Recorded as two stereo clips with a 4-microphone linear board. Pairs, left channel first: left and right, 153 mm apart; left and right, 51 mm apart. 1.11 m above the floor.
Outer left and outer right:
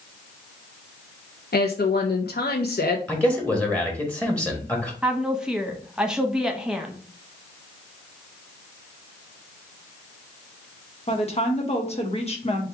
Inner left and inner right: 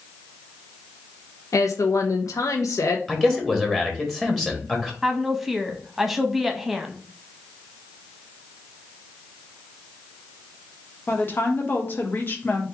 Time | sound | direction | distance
1.5 | a woman speaking | 80° left | 0.7 m
3.1 | a man speaking | 10° left (ahead or behind) | 1.0 m
5.0 | a woman speaking | 5° right (ahead or behind) | 0.8 m
11.1 | a woman speaking | 40° left (ahead or behind) | 1.1 m